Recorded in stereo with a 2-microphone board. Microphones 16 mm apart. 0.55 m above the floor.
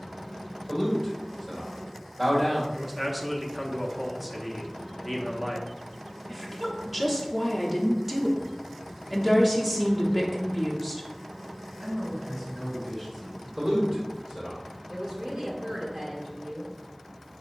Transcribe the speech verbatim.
Salute. Bow down. We must absolutely come to a halt, said he, demon of light. I forgot just why I didn't do it. And Darcy seemed a bit confused. I don't know what has no vision. Salute, said I. There was really a bird at that interview.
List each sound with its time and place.
0.7 s a man speaking: 15° right (ahead or behind), 1.6 m
2.7 s a man speaking: 10° right (ahead or behind), 0.7 m
6.3 s a woman speaking: 10° right (ahead or behind), 1.0 m
11.8 s a man speaking: 10° right (ahead or behind), 2 m
13.6 s a man speaking: 55° right (ahead or behind), 1.6 m
14.9 s a woman speaking: 65° right (ahead or behind), 1.5 m